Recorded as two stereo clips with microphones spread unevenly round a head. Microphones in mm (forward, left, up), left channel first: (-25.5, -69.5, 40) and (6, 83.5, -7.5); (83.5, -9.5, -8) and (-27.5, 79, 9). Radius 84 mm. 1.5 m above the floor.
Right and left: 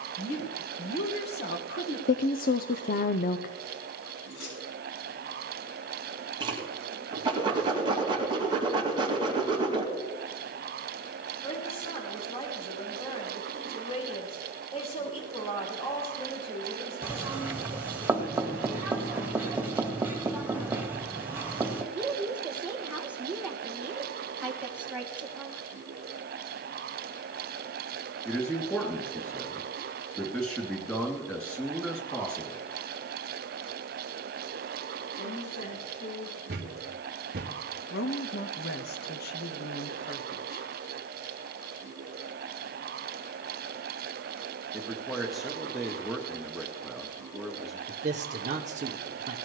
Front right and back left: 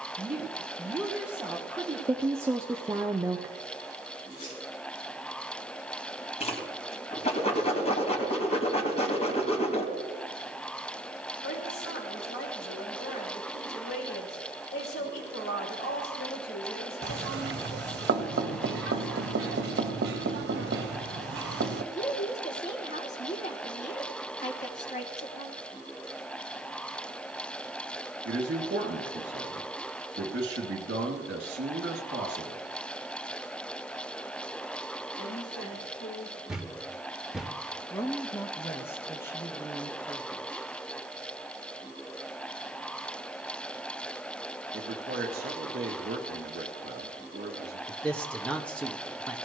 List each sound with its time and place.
0.2 s a woman speaking: 135° right, 1.7 m
2.1 s a woman speaking: 140° right, 0.6 m
4.3 s keys jangling: 100° right, 7 m
6.4 s a whoosh: 5° left, 3 m
11.4 s a woman speaking: 40° right, 5.5 m
17.0 s knocking: 160° left, 1.7 m
21.9 s a woman speaking: 5° right, 2 m
28.2 s a man speaking: 175° left, 3 m
35.2 s a woman speaking: 75° right, 4 m
36.5 s a thud: 65° left, 1.3 m
37.9 s a woman speaking: 120° right, 1.2 m
44.7 s a man speaking: 175° left, 1.5 m
47.9 s a man speaking: 40° left, 1.1 m